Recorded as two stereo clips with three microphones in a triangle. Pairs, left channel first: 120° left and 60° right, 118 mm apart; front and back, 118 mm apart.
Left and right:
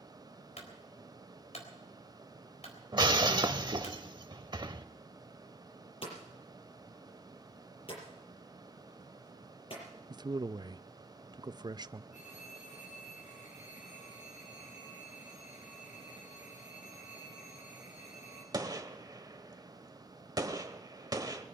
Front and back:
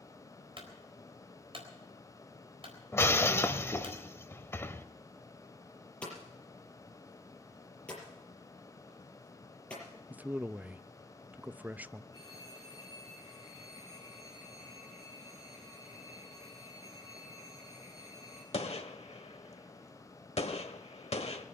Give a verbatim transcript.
He threw it away. Took a fresh one.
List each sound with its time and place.
0.6 s a clunk: 140° left, 4 m
2.9 s breaking glass: 55° right, 0.8 m
6.0 s hammering: 80° left, 6 m
10.1 s a man speaking: 105° right, 0.5 m
12.1 s a phone ringing: 130° left, 7 m
18.5 s a gunshot: 10° right, 1.1 m